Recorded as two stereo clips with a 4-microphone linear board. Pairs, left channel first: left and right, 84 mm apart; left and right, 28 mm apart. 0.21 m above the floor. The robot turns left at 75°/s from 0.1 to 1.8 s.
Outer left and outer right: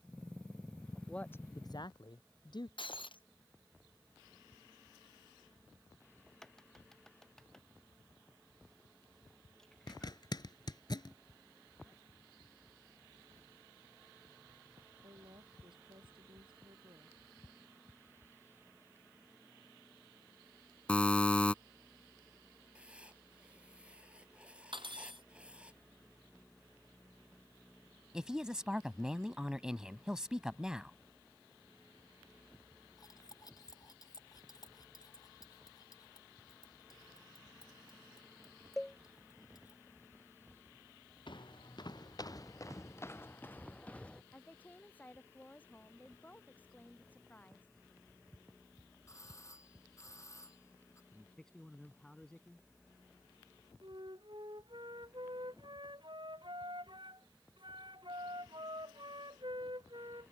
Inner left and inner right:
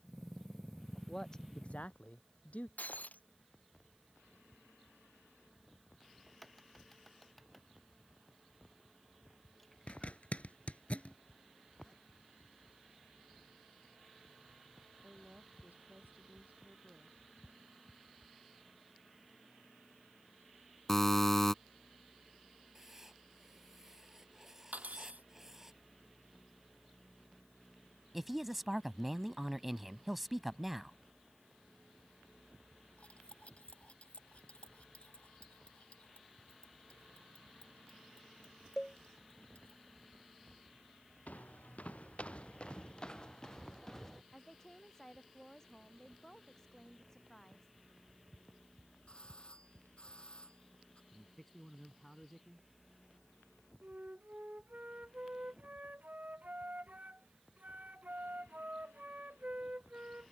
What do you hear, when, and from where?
1.1 s a man speaking: 175° left; by 2.7 s 120° left
2.8 s breaking glass: 80° left
6.3 s a crack: 5° left (ahead or behind)
9.9 s a zipper: 60° left (ahead or behind)
15.0 s a woman speaking: 80° right
20.9 s a buzzer: 15° left (ahead or behind)
22.8 s writing: 15° right (ahead or behind)
24.7 s cutlery clinking: 75° right (ahead or behind)
28.1 s a woman speaking: 10° right (ahead or behind)
33.0 s cutlery clinking: 50° left (ahead or behind)
38.8 s a cowbell: 5° left (ahead or behind)
41.3 s footsteps: 75° left (ahead or behind); by 44.2 s 15° left (ahead or behind)
44.3 s a woman speaking: 20° left (ahead or behind)
49.1 s a doorbell: 40° left (ahead or behind)
51.1 s a man speaking: 10° left (ahead or behind)
53.8 s a flute: 70° right (ahead or behind)